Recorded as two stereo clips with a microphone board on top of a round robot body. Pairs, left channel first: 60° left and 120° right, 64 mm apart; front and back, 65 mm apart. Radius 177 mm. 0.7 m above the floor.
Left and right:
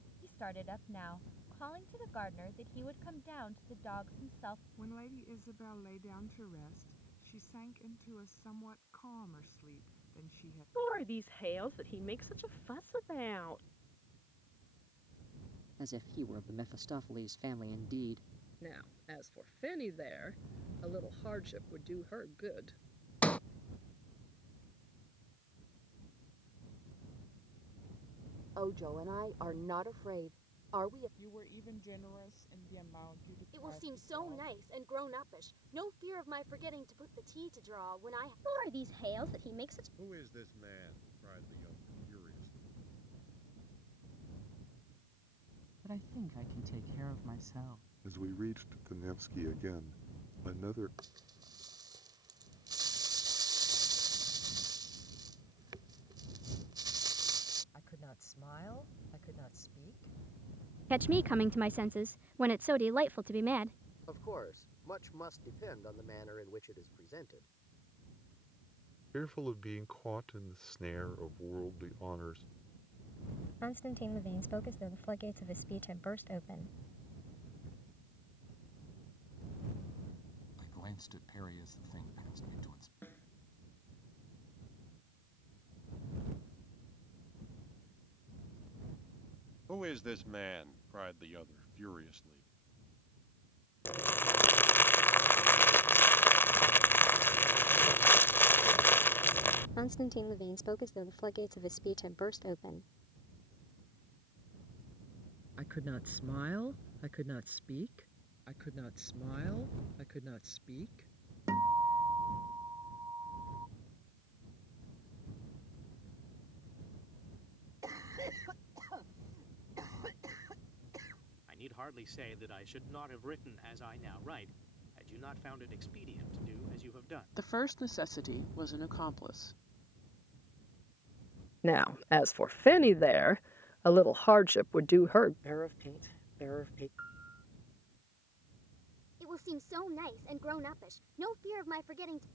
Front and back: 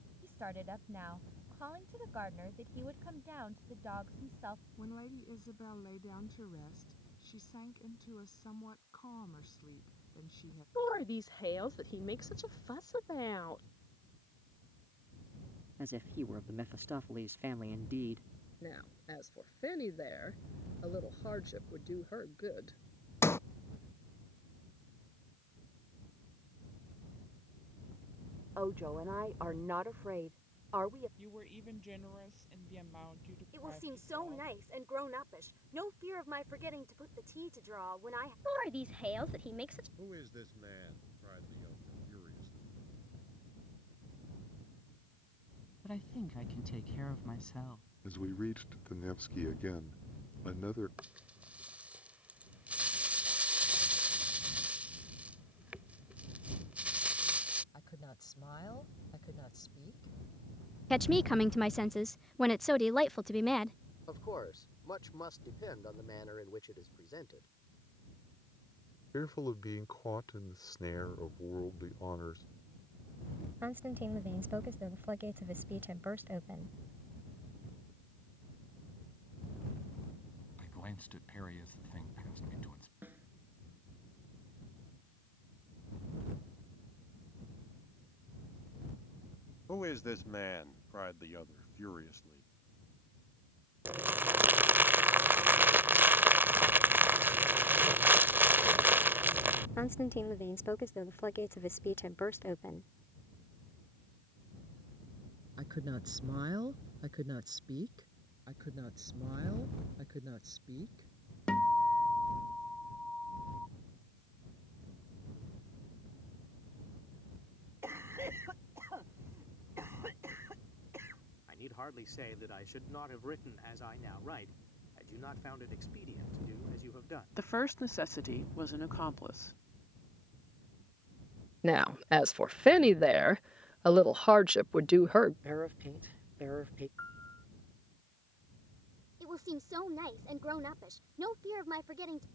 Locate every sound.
0.2 s a woman speaking: 120° left
4.8 s a woman speaking: 5° left
10.8 s a woman speaking: straight ahead
15.8 s a man speaking: 125° right
18.6 s a woman speaking: 30° right
23.2 s a sliding door: straight ahead
28.6 s a woman speaking: 125° right
31.2 s a woman speaking: 90° left
33.5 s a woman speaking: 130° right
38.5 s a woman speaking: 110° right
40.0 s a man speaking: 160° right
45.8 s a woman speaking: 75° right
48.0 s a man speaking: 70° right
51.0 s a rattle: 110° right
57.7 s a woman speaking: 10° left
60.9 s a woman speaking: 85° right
64.1 s a man speaking: 20° left
69.1 s a man speaking: 25° right
73.6 s a woman speaking: 120° left
80.6 s a man speaking: 70° left
83.0 s a snare drum: 120° left
89.7 s a man speaking: 40° right
93.8 s crumpling: 120° left
99.8 s a woman speaking: 55° left
105.6 s a woman speaking: 175° left
108.5 s a woman speaking: 160° left
111.5 s a guitar: 75° right
117.8 s a cough: 135° right
121.5 s a man speaking: 35° right
127.4 s a woman speaking: 45° left
131.6 s a woman speaking: 105° left
135.4 s a man speaking: 115° left
137.0 s a piano: 55° right
139.2 s a woman speaking: 155° right